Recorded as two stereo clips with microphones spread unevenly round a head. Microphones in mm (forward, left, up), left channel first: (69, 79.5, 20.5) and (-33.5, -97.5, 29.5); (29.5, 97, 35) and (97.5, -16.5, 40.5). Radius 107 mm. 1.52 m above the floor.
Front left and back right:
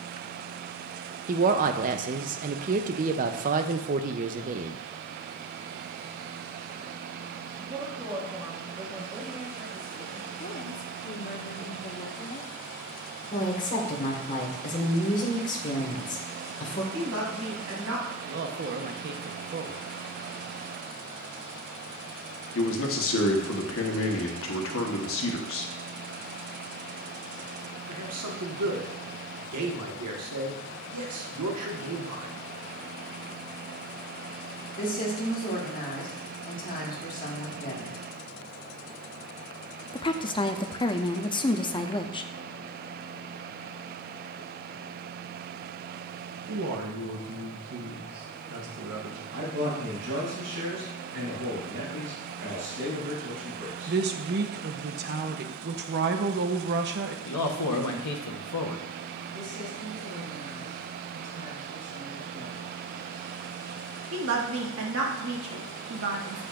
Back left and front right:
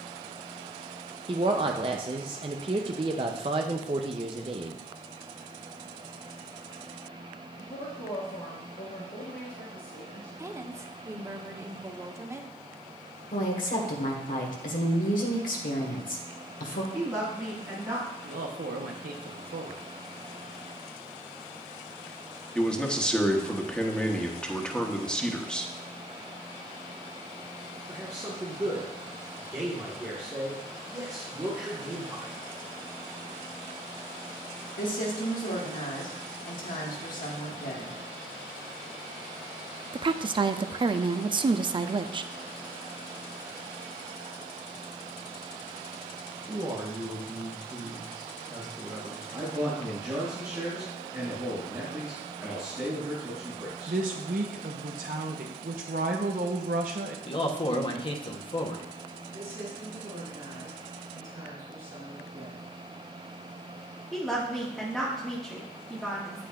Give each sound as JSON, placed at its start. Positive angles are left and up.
{"t": 1.3, "sound": "a woman speaking", "azimuth_deg": -100, "distance_m": 0.5}
{"t": 7.6, "sound": "a woman speaking", "azimuth_deg": 165, "distance_m": 1.3}
{"t": 10.4, "sound": "a woman speaking", "azimuth_deg": 10, "distance_m": 1.1}
{"t": 13.3, "sound": "a woman speaking", "azimuth_deg": 115, "distance_m": 1.6}
{"t": 16.9, "sound": "a woman speaking", "azimuth_deg": -135, "distance_m": 4.0}
{"t": 18.2, "sound": "a man speaking", "azimuth_deg": -80, "distance_m": 1.0}
{"t": 22.6, "sound": "a man speaking", "azimuth_deg": 40, "distance_m": 1.3}
{"t": 27.9, "sound": "a man speaking", "azimuth_deg": -135, "distance_m": 1.5}
{"t": 34.8, "sound": "a woman speaking", "azimuth_deg": 110, "distance_m": 1.9}
{"t": 39.9, "sound": "a woman speaking", "azimuth_deg": -5, "distance_m": 0.6}
{"t": 46.5, "sound": "a man speaking", "azimuth_deg": -130, "distance_m": 1.0}
{"t": 49.3, "sound": "a man speaking", "azimuth_deg": -130, "distance_m": 4.5}
{"t": 53.9, "sound": "a woman speaking", "azimuth_deg": -90, "distance_m": 0.8}
{"t": 57.2, "sound": "a man speaking", "azimuth_deg": 70, "distance_m": 1.1}
{"t": 59.3, "sound": "a woman speaking", "azimuth_deg": -105, "distance_m": 4.0}
{"t": 64.1, "sound": "a woman speaking", "azimuth_deg": -150, "distance_m": 1.6}